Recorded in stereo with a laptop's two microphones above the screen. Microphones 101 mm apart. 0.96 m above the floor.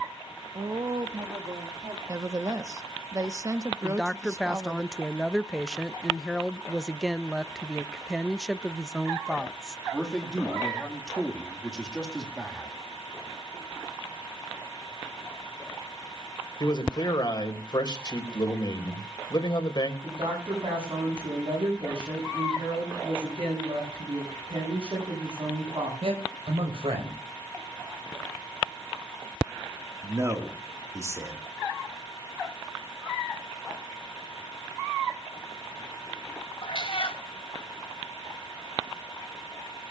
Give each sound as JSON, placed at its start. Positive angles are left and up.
{"t": 0.6, "sound": "a woman speaking", "side_deg": -45, "distance_m": 1.2}
{"t": 2.1, "sound": "a woman speaking", "side_deg": -30, "distance_m": 0.9}
{"t": 3.8, "sound": "a woman speaking", "side_deg": 0, "distance_m": 0.7}
{"t": 9.9, "sound": "a man speaking", "side_deg": 0, "distance_m": 1.8}
{"t": 16.6, "sound": "a man speaking", "side_deg": 45, "distance_m": 4.0}
{"t": 20.0, "sound": "a woman speaking", "side_deg": -55, "distance_m": 9.0}
{"t": 26.0, "sound": "a man speaking", "side_deg": -70, "distance_m": 5.0}
{"t": 30.0, "sound": "a man speaking", "side_deg": -30, "distance_m": 1.8}
{"t": 36.6, "sound": "a cat meowing", "side_deg": 65, "distance_m": 3.0}